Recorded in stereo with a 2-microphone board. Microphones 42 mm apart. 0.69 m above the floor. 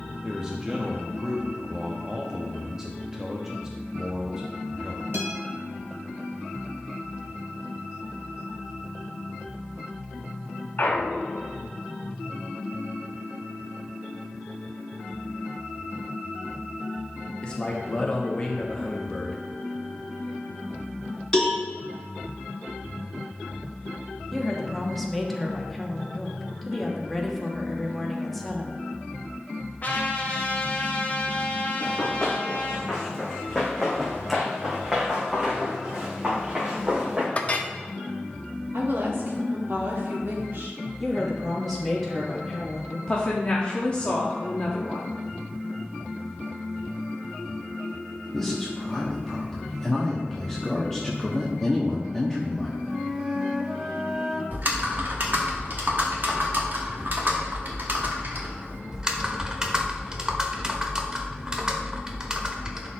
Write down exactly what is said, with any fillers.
There is a general improvement along all the lines of intelligence, morals, and health. It's like blood on the wing of a hummingbird. You heard the promise made to her by Caroline York to be up and ready for her every morning at seven. I will ask him, Papa, if you wish. You heard the promise made to her by Caroline York. Puffin naturally sought another one. This is private property, and I have placed guards to prevent anyone entering my home.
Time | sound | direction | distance
0.2 | a man speaking | 15° right (ahead or behind) | 0.6 m
5.1 | a guitar | 65° right (ahead or behind) | 1.3 m
10.8 | a clunk | 50° left (ahead or behind) | 1.0 m
17.4 | a man speaking | 25° left (ahead or behind) | 1.0 m
21.3 | a cowbell | 15° left (ahead or behind) | 2 m
24.3 | a woman speaking | 5° left (ahead or behind) | 1.1 m
29.8 | a trumpet | 40° left (ahead or behind) | 1.1 m
31.8 | running footsteps | 25° left (ahead or behind) | 2.5 m
37.4 | a clink | 30° left (ahead or behind) | 0.6 m
38.7 | a woman speaking | 60° right (ahead or behind) | 1.7 m
41.0 | a woman speaking | 5° left (ahead or behind) | 3 m
43.1 | a woman speaking | 25° left (ahead or behind) | 0.9 m
48.3 | a man speaking | 10° left (ahead or behind) | 0.9 m
52.9 | a flute | 20° right (ahead or behind) | 0.8 m
54.5 | typing on a keyboard | 50° right (ahead or behind) | 1.1 m
58.9 | typing on a keyboard | 20° right (ahead or behind) | 0.8 m